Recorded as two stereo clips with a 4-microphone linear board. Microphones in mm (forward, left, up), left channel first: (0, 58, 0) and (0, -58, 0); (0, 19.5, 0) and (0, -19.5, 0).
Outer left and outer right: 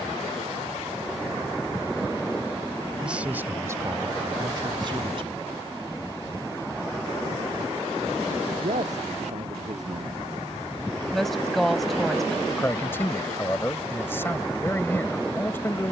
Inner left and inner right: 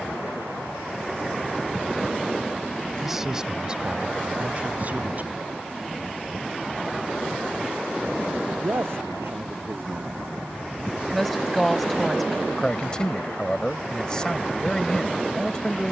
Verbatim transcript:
This system is called contractility. Most of the Gauls towards me. The cry continued, however, and it sounded very near, almost under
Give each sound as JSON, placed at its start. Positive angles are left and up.
{"t": 3.0, "sound": "a man speaking", "side_deg": -5}
{"t": 8.6, "sound": "a man speaking", "side_deg": -85}
{"t": 11.1, "sound": "a woman speaking", "side_deg": 0}
{"t": 12.5, "sound": "a man speaking", "side_deg": 20}